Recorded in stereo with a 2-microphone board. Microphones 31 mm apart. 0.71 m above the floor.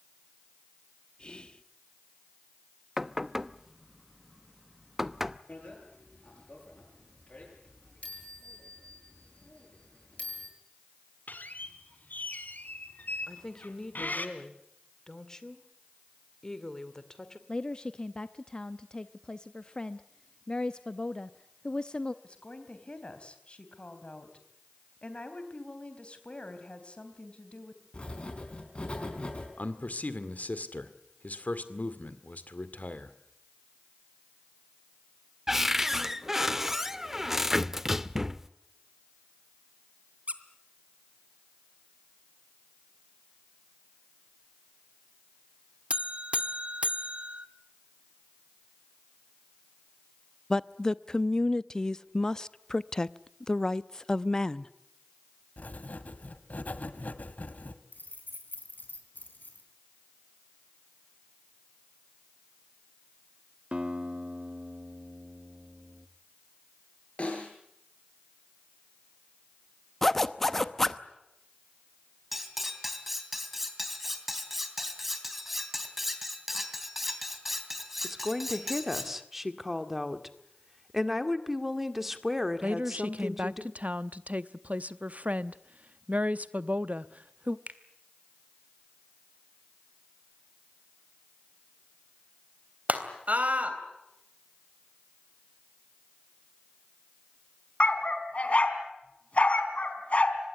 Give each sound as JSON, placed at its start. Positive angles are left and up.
{"t": 1.2, "sound": "whispering", "side_deg": 30, "distance_m": 1.3}
{"t": 3.0, "sound": "knocking", "side_deg": -10, "distance_m": 0.8}
{"t": 5.5, "sound": "a bicycle bell", "side_deg": 45, "distance_m": 8.5}
{"t": 11.3, "sound": "a squeak", "side_deg": 65, "distance_m": 2.0}
{"t": 13.3, "sound": "a woman speaking", "side_deg": 20, "distance_m": 2.5}
{"t": 17.5, "sound": "a woman speaking", "side_deg": 25, "distance_m": 0.7}
{"t": 22.2, "sound": "a woman speaking", "side_deg": 35, "distance_m": 3.5}
{"t": 27.9, "sound": "writing", "side_deg": 35, "distance_m": 5.0}
{"t": 29.6, "sound": "a man speaking", "side_deg": 55, "distance_m": 2.0}
{"t": 35.5, "sound": "a cupboard door", "side_deg": -10, "distance_m": 0.6}
{"t": 40.3, "sound": "a squeak", "side_deg": -50, "distance_m": 1.6}
{"t": 45.9, "sound": "a buzzer", "side_deg": -45, "distance_m": 1.4}
{"t": 50.5, "sound": "a woman speaking", "side_deg": 20, "distance_m": 0.5}
{"t": 55.6, "sound": "writing", "side_deg": 55, "distance_m": 1.6}
{"t": 57.9, "sound": "keys jangling", "side_deg": 80, "distance_m": 4.5}
{"t": 63.7, "sound": "a guitar", "side_deg": -35, "distance_m": 1.2}
{"t": 67.2, "sound": "a snare drum", "side_deg": 40, "distance_m": 7.5}
{"t": 70.0, "sound": "a zipper", "side_deg": 10, "distance_m": 0.9}
{"t": 72.3, "sound": "cutlery clinking", "side_deg": -5, "distance_m": 3.0}
{"t": 78.0, "sound": "a woman speaking", "side_deg": -10, "distance_m": 1.8}
{"t": 82.6, "sound": "a woman speaking", "side_deg": -55, "distance_m": 0.7}
{"t": 87.7, "sound": "a finger snap", "side_deg": -60, "distance_m": 1.6}
{"t": 92.9, "sound": "a scream", "side_deg": -50, "distance_m": 3.5}
{"t": 97.8, "sound": "a dog barking", "side_deg": 45, "distance_m": 3.0}